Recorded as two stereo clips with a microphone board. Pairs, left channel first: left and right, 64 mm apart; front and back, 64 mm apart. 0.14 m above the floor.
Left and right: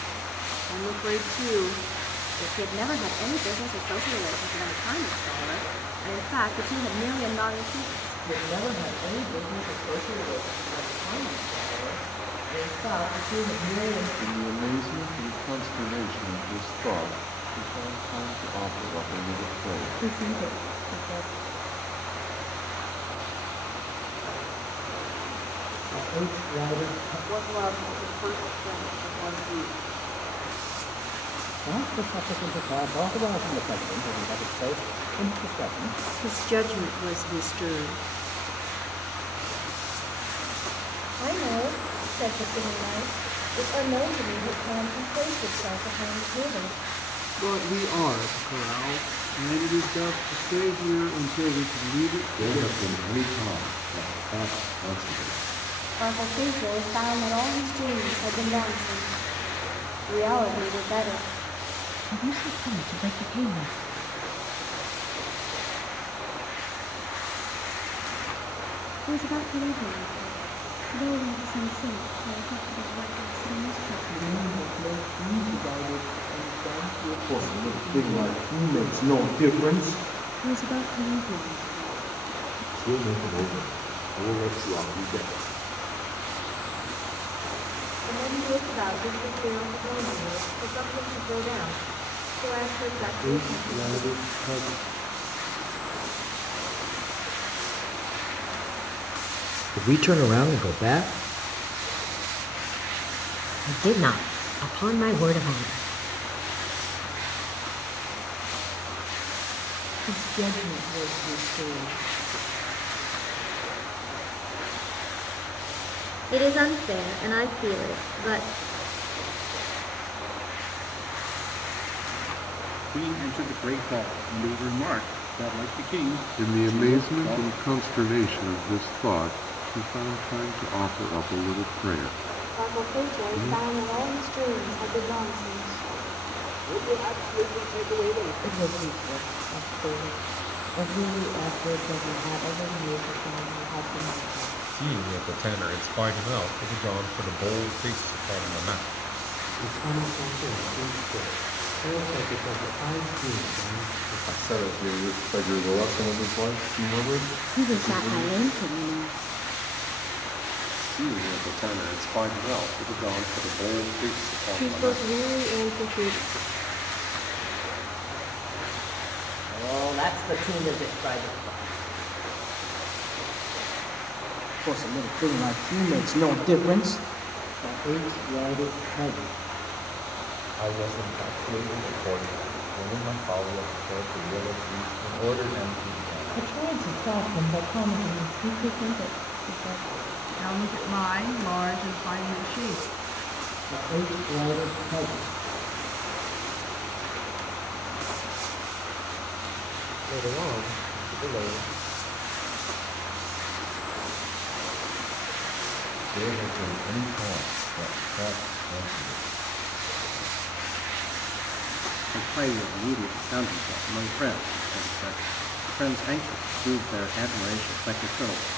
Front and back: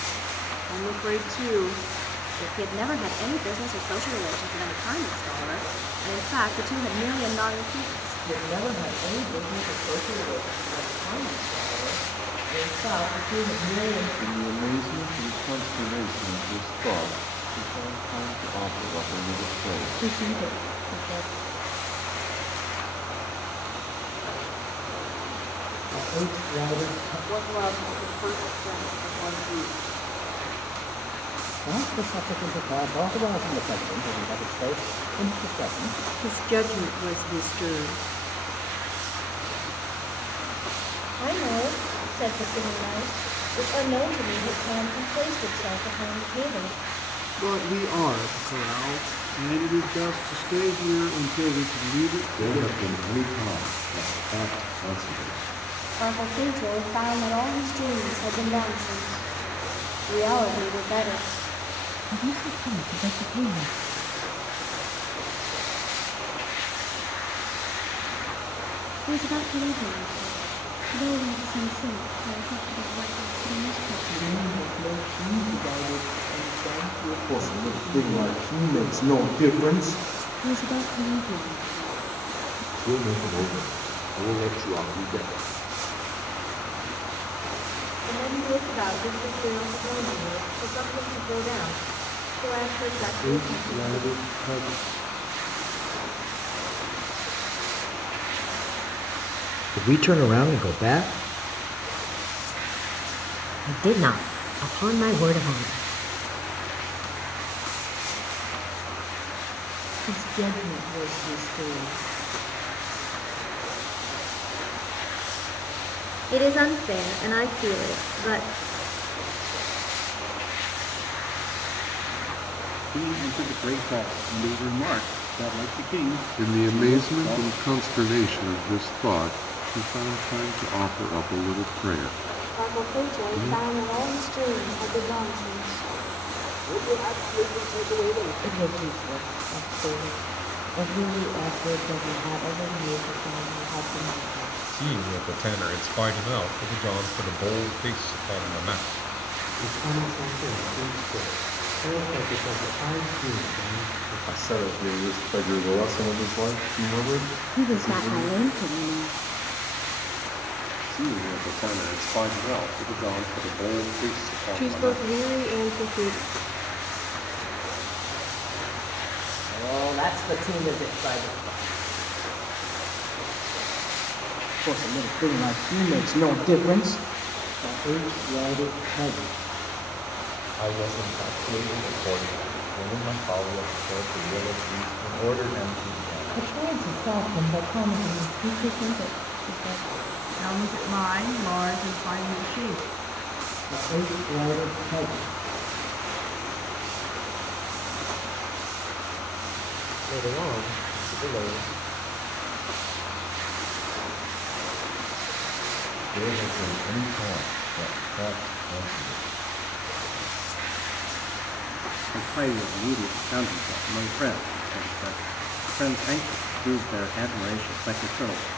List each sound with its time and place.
0.7 s a woman speaking: 105° left, 1.4 m
2.6 s a woman speaking: 100° left, 1.3 m
8.2 s a woman speaking: 65° left, 9 m
14.2 s a man speaking: 10° left, 4.5 m
20.0 s a woman speaking: 45° left, 2.5 m
25.9 s a man speaking: 35° left, 6.5 m
27.3 s a woman speaking: 20° right, 7 m
31.6 s a man speaking: 35° left, 4 m
36.2 s a woman speaking: 25° right, 1.5 m
41.2 s a woman speaking: 40° right, 3.5 m
47.4 s a man speaking: 105° left, 1.2 m
52.2 s a man speaking: 15° right, 6.5 m
56.0 s a woman speaking: 15° right, 6.5 m
62.1 s a woman speaking: 165° right, 1.2 m
69.1 s a woman speaking: 95° left, 1.4 m
74.1 s a woman speaking: 10° left, 5.5 m
77.3 s a man speaking: 30° left, 8.5 m
80.4 s a woman speaking: 10° right, 1.9 m
82.7 s a man speaking: 95° left, 6 m
88.1 s a woman speaking: 30° right, 7 m
93.0 s a man speaking: 20° right, 8.5 m
99.8 s a man speaking: 45° right, 1.1 m
103.7 s a woman speaking: 145° left, 1.3 m
110.1 s a woman speaking: 15° left, 4 m
116.3 s a woman speaking: 40° right, 1.7 m
122.9 s a man speaking: 5° right, 2 m
126.4 s a man speaking: 75° left, 1.1 m
132.6 s a woman speaking: 25° right, 4.5 m
136.7 s a man speaking: 35° right, 3 m
138.4 s a woman speaking: 65° left, 4 m
144.7 s a man speaking: 55° right, 1.6 m
149.6 s a man speaking: 105° left, 6 m
154.3 s a man speaking: 35° left, 6.5 m
157.6 s a woman speaking: 10° left, 1.4 m
160.9 s a man speaking: 5° right, 5.5 m
164.6 s a woman speaking: 60° right, 1.0 m
169.5 s a man speaking: 30° left, 7.5 m
174.7 s a man speaking: 5° left, 5 m
177.6 s a man speaking: 55° left, 5.5 m
180.6 s a man speaking: 35° right, 6 m
186.3 s a woman speaking: 125° left, 2.5 m
188.6 s a woman speaking: 15° left, 1.9 m
190.4 s a woman speaking: 140° left, 2 m
193.7 s a man speaking: 25° left, 6 m
200.1 s a man speaking: 35° right, 3 m
206.0 s a man speaking: 40° right, 4.5 m
212.1 s a man speaking: 30° left, 1.5 m